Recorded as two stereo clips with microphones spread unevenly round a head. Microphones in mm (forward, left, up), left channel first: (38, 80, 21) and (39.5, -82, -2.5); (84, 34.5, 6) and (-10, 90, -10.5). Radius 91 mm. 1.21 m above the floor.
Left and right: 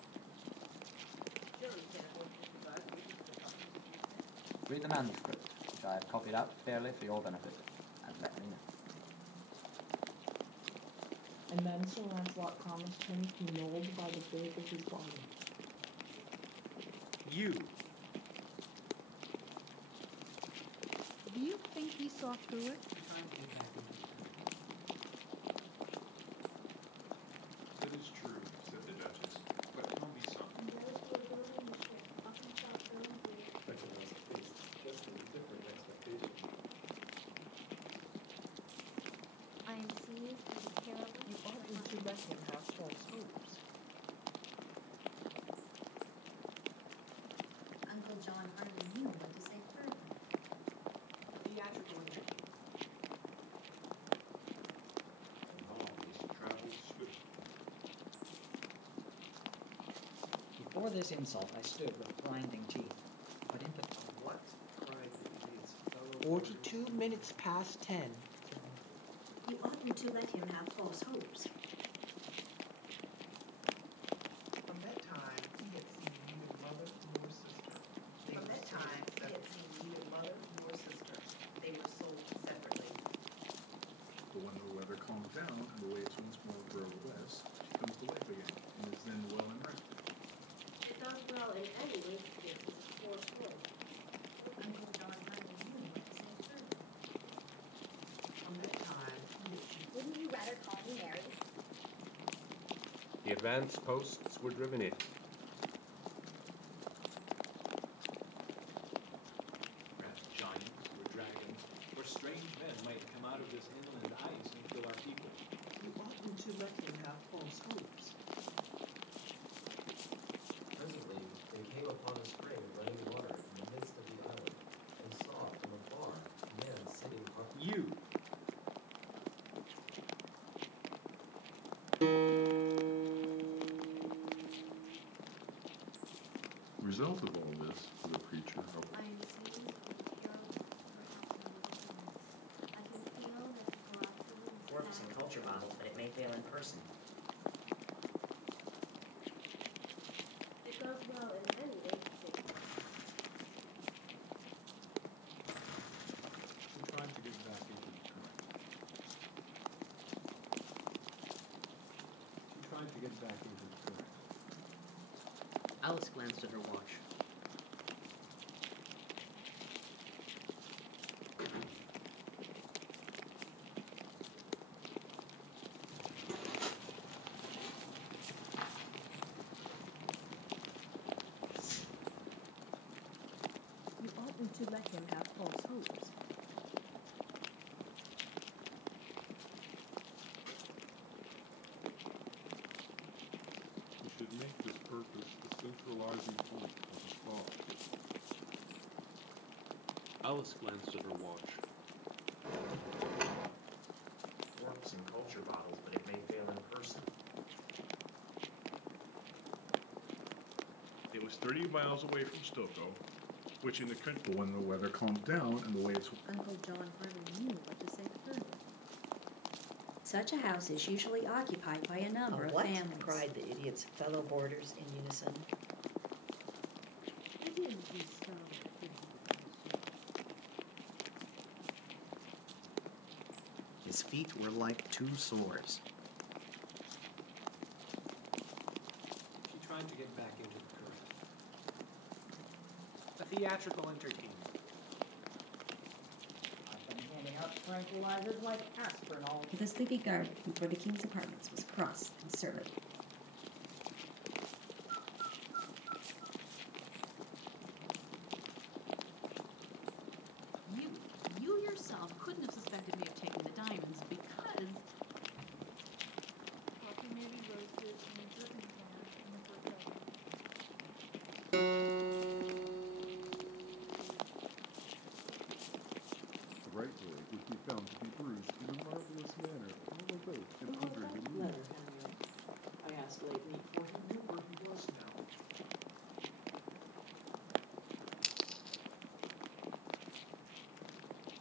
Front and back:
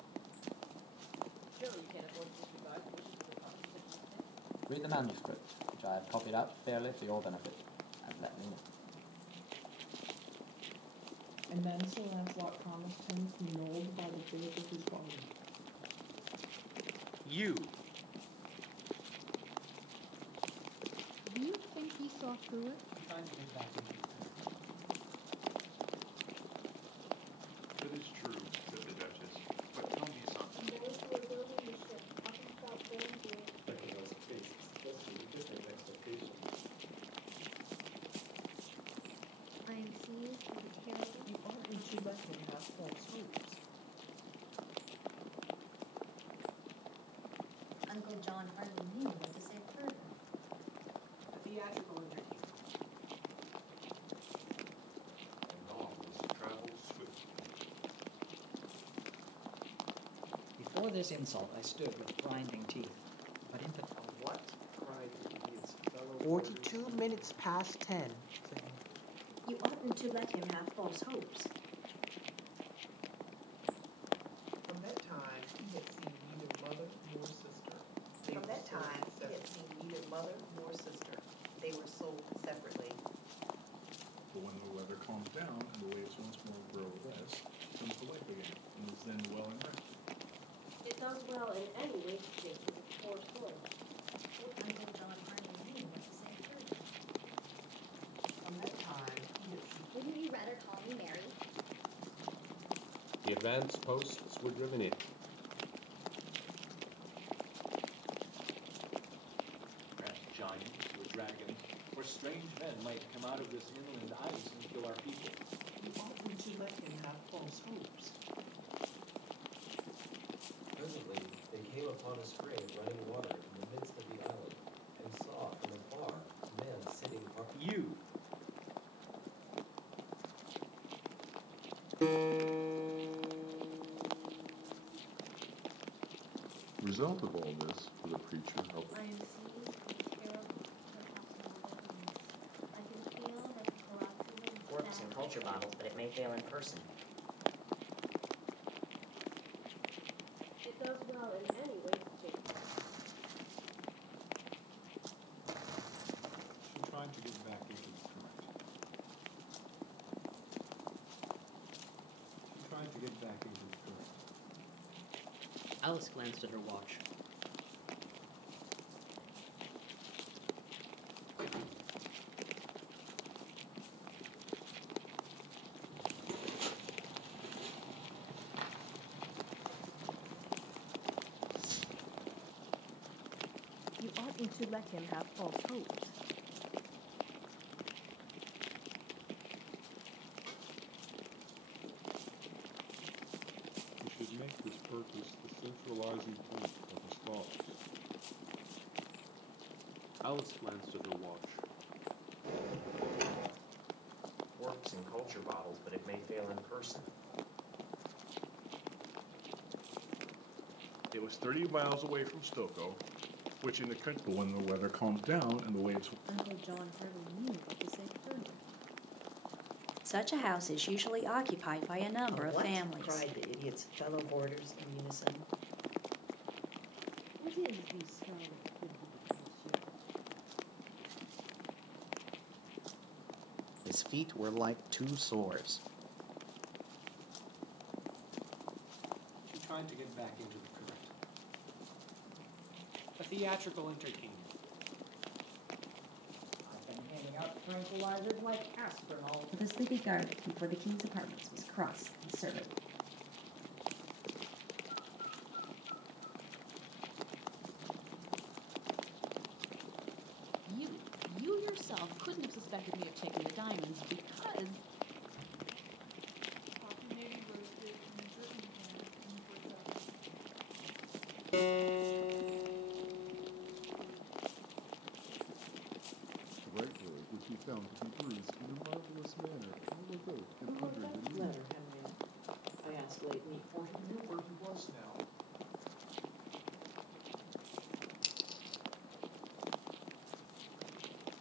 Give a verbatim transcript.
Read the manuscript, which I have copied out fairly for your benefit, and let me know. And then Sir Lancelot promised him to be molded by the faith of his body. You! Do you think he saw through it? That is true, said the Duchess. But tell me something. Those who are building the ship, how can you stop going through it? Recognize faith. That's a different expectation. I am seized with a terrible... You oughtn't to let him have false hopes. Uncle John hardly knew what to say further. Theatrical interview. And all this traveled swiftly. Before this insult, I stood with grinding teeth. But impotent. What? Cried his fellow. Forty-two minutes past ten. You oughtn't to let him have false hopes. From that time, he had seen neither mother nor sister. They From that time, he had seen neither mother nor sister. They were sold separately. But when the weather calms down and the waves once more grow less, he comes to life again and is then well and rested. It does well in any waste is a poor soil. Uncle John hardly knew what to say further. From that time, he had seen... Wouldn't you rather call me Mary? The advance posts were driven in. Perhaps giants or dragons or strange men might come out of this inland ice and kill our people. You oughtn't to let him have false hopes. Presently they came upon a spring of running water in the midst of the island, and saw from afar men sitting up. You! The result of all this for the preacher. I am seized with a terrible, perhaps I can feel that the corruption works in culture bottles, but it may fail in person. It does well in any waste state. He tried to get back into the current. He tried to get back into the current. Alice glanced at her watch. You oughtn't to let him have false hopes. He should make this purpose the centralizing point of his thoughts. Alice glanced at her watch. Works in culture bottles, but it may fail in person. It was thirty miles away from Stokoe, which in the country... But when the weather calms down and the waves... Uncle John hardly knew what to say further. Such a house is usually occupied by a number oh, of what? families. Cried the idiot's fellow boarders in unison. What is the Scarlet Pimpernel, monsieur? His feet were like two swords. She tried to get back into the current. A theatrical entertainment. I've been handing out tranquilizers like aspirin all... The sleepy guard before the king's apartments was cross and surly. You, you yourself couldn't have suspected me of taking the diamonds because... Coffee may be roasted in a certain corner in the foretelling. The right way would be found to be bruised in a marvelous manner, all about and Who under the knee. Letter, Henry? I asked lately, for he knew where he was now.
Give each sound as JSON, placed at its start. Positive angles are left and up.
{"t": 1.5, "sound": "a man speaking", "azimuth_deg": 90, "distance_m": 1.4}
{"t": 4.7, "sound": "a man speaking", "azimuth_deg": 25, "distance_m": 1.0}
{"t": 11.5, "sound": "a woman speaking", "azimuth_deg": -165, "distance_m": 1.0}
{"t": 17.2, "sound": "a man speaking", "azimuth_deg": 55, "distance_m": 0.9}
{"t": 21.2, "sound": "a woman speaking", "azimuth_deg": -170, "distance_m": 0.5}
{"t": 22.9, "sound": "a man speaking", "azimuth_deg": 100, "distance_m": 8.0}
{"t": 27.8, "sound": "a man speaking", "azimuth_deg": 75, "distance_m": 2.5}
{"t": 30.6, "sound": "a woman speaking", "azimuth_deg": 80, "distance_m": 5.0}
{"t": 33.7, "sound": "a man speaking", "azimuth_deg": 110, "distance_m": 3.5}
{"t": 39.7, "sound": "a woman speaking", "azimuth_deg": -175, "distance_m": 0.8}
{"t": 41.3, "sound": "a woman speaking", "azimuth_deg": 10, "distance_m": 0.9}
{"t": 47.9, "sound": "a woman speaking", "azimuth_deg": 105, "distance_m": 7.0}
{"t": 51.3, "sound": "a man speaking", "azimuth_deg": 90, "distance_m": 6.0}
{"t": 55.5, "sound": "a man speaking", "azimuth_deg": 85, "distance_m": 7.0}
{"t": 60.6, "sound": "a man speaking", "azimuth_deg": 150, "distance_m": 1.2}
{"t": 64.0, "sound": "a woman speaking", "azimuth_deg": 100, "distance_m": 4.0}
{"t": 66.2, "sound": "a woman speaking", "azimuth_deg": 35, "distance_m": 0.9}
{"t": 69.5, "sound": "a woman speaking", "azimuth_deg": 100, "distance_m": 3.0}
{"t": 74.7, "sound": "a woman speaking", "azimuth_deg": 115, "distance_m": 3.5}
{"t": 78.3, "sound": "a woman speaking", "azimuth_deg": 95, "distance_m": 5.0}
{"t": 84.3, "sound": "a man speaking", "azimuth_deg": 125, "distance_m": 2.0}
{"t": 90.8, "sound": "a woman speaking", "azimuth_deg": 100, "distance_m": 3.5}
{"t": 94.6, "sound": "a woman speaking", "azimuth_deg": 120, "distance_m": 4.5}
{"t": 98.4, "sound": "a woman speaking", "azimuth_deg": 105, "distance_m": 8.0}
{"t": 99.9, "sound": "a woman speaking", "azimuth_deg": 175, "distance_m": 2.0}
{"t": 103.2, "sound": "a man speaking", "azimuth_deg": 15, "distance_m": 0.8}
{"t": 105.0, "sound": "a snare drum", "azimuth_deg": -55, "distance_m": 0.6}
{"t": 110.0, "sound": "a man speaking", "azimuth_deg": 105, "distance_m": 3.0}
{"t": 115.8, "sound": "a woman speaking", "azimuth_deg": 145, "distance_m": 2.5}
{"t": 120.8, "sound": "a man speaking", "azimuth_deg": 120, "distance_m": 4.5}
{"t": 127.5, "sound": "a man speaking", "azimuth_deg": -160, "distance_m": 0.9}
{"t": 132.0, "sound": "a guitar", "azimuth_deg": -140, "distance_m": 1.0}
{"t": 136.8, "sound": "a man speaking", "azimuth_deg": 100, "distance_m": 1.2}
{"t": 138.9, "sound": "a woman speaking", "azimuth_deg": 105, "distance_m": 5.0}
{"t": 144.7, "sound": "a man speaking", "azimuth_deg": 95, "distance_m": 4.0}
{"t": 150.6, "sound": "a woman speaking", "azimuth_deg": 130, "distance_m": 3.0}
{"t": 152.4, "sound": "an explosion", "azimuth_deg": 100, "distance_m": 0.9}
{"t": 156.7, "sound": "a man speaking", "azimuth_deg": 135, "distance_m": 2.0}
{"t": 162.5, "sound": "a man speaking", "azimuth_deg": 145, "distance_m": 1.4}
{"t": 165.8, "sound": "a man speaking", "azimuth_deg": 135, "distance_m": 1.0}
{"t": 171.4, "sound": "a thud", "azimuth_deg": 100, "distance_m": 4.5}
{"t": 175.9, "sound": "footsteps", "azimuth_deg": -170, "distance_m": 1.6}
{"t": 181.5, "sound": "a whoosh", "azimuth_deg": 95, "distance_m": 0.9}
{"t": 184.0, "sound": "a woman speaking", "azimuth_deg": 50, "distance_m": 0.6}
{"t": 190.5, "sound": "a snare drum", "azimuth_deg": 95, "distance_m": 6.0}
{"t": 194.0, "sound": "a man speaking", "azimuth_deg": 115, "distance_m": 0.7}
{"t": 200.2, "sound": "a man speaking", "azimuth_deg": -145, "distance_m": 0.7}
{"t": 202.4, "sound": "a bell", "azimuth_deg": -175, "distance_m": 1.8}
{"t": 204.6, "sound": "a man speaking", "azimuth_deg": 95, "distance_m": 4.5}
{"t": 211.1, "sound": "a man speaking", "azimuth_deg": 100, "distance_m": 0.9}
{"t": 214.3, "sound": "a man speaking", "azimuth_deg": 135, "distance_m": 0.7}
{"t": 216.2, "sound": "a woman speaking", "azimuth_deg": 130, "distance_m": 1.4}
{"t": 220.1, "sound": "a woman speaking", "azimuth_deg": 60, "distance_m": 1.1}
{"t": 222.3, "sound": "a woman speaking", "azimuth_deg": -45, "distance_m": 1.0}
{"t": 227.4, "sound": "a woman speaking", "azimuth_deg": 130, "distance_m": 0.7}
{"t": 233.8, "sound": "a man speaking", "azimuth_deg": 100, "distance_m": 0.7}
{"t": 239.5, "sound": "a man speaking", "azimuth_deg": 100, "distance_m": 3.0}
{"t": 243.2, "sound": "a man speaking", "azimuth_deg": 125, "distance_m": 1.3}
{"t": 246.7, "sound": "a man speaking", "azimuth_deg": 150, "distance_m": 1.2}
{"t": 249.5, "sound": "a woman speaking", "azimuth_deg": -145, "distance_m": 1.3}
{"t": 254.9, "sound": "a bird", "azimuth_deg": -75, "distance_m": 0.7}
{"t": 260.7, "sound": "a woman speaking", "azimuth_deg": 100, "distance_m": 0.9}
{"t": 265.4, "sound": "a cupboard door", "azimuth_deg": -170, "distance_m": 1.4}
{"t": 266.8, "sound": "a woman speaking", "azimuth_deg": 125, "distance_m": 2.5}
{"t": 271.5, "sound": "a guitar", "azimuth_deg": -55, "distance_m": 1.0}
{"t": 276.6, "sound": "a man speaking", "azimuth_deg": 175, "distance_m": 0.7}
{"t": 280.7, "sound": "a woman speaking", "azimuth_deg": 160, "distance_m": 2.5}
{"t": 283.7, "sound": "a woman speaking", "azimuth_deg": 105, "distance_m": 5.5}
{"t": 288.2, "sound": "a crack", "azimuth_deg": 0, "distance_m": 0.5}